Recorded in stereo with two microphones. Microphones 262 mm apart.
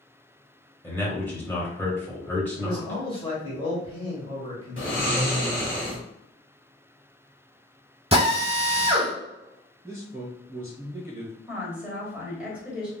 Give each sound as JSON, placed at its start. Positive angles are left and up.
{"t": 0.8, "sound": "a man speaking", "side_deg": 10, "distance_m": 1.1}
{"t": 2.6, "sound": "a man speaking", "side_deg": 20, "distance_m": 1.0}
{"t": 4.8, "sound": "snoring", "side_deg": 50, "distance_m": 1.1}
{"t": 8.1, "sound": "a drill", "side_deg": -20, "distance_m": 0.7}
{"t": 9.8, "sound": "a man speaking", "side_deg": -10, "distance_m": 0.9}
{"t": 11.5, "sound": "a woman speaking", "side_deg": -5, "distance_m": 1.3}